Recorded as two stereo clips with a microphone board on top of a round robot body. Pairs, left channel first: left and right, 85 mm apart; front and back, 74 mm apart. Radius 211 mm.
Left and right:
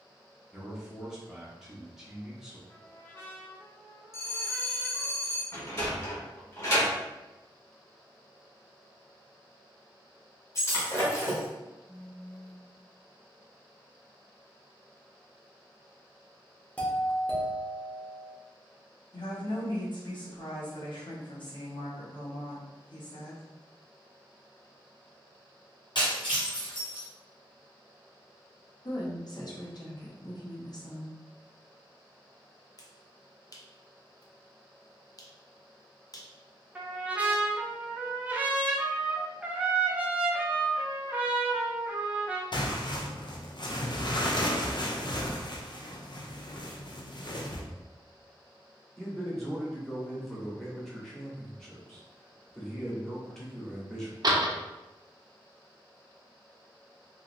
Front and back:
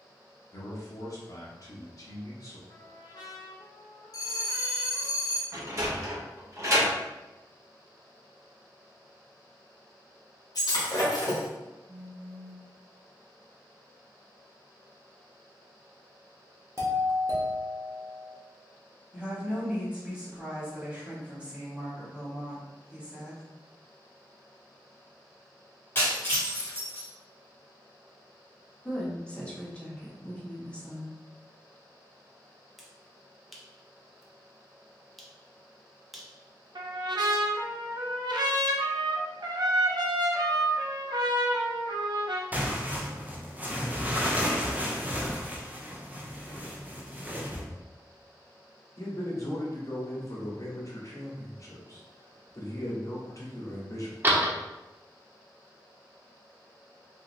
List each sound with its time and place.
0.5 s a man speaking: 10° right, 1.0 m
2.7 s a trumpet: 25° left, 0.7 m
4.1 s a bell: 30° left, 1.0 m
5.5 s a sliding door: 140° left, 1.5 m
10.6 s breaking glass: 35° left, 1.2 m
11.9 s a phone buzzing: 175° left, 0.9 m
16.8 s a doorbell: 155° left, 1.4 m
19.1 s a woman speaking: 105° left, 1.8 m
25.9 s breaking glass: 60° left, 1.9 m
28.9 s a woman speaking: 70° left, 1.3 m
32.8 s a finger snap: 90° left, 0.9 m
36.8 s a trumpet: 165° right, 0.6 m
42.5 s tearing paper: 115° left, 0.7 m
49.0 s a man speaking: 10° left, 1.5 m
54.2 s a door slam: 120° right, 0.8 m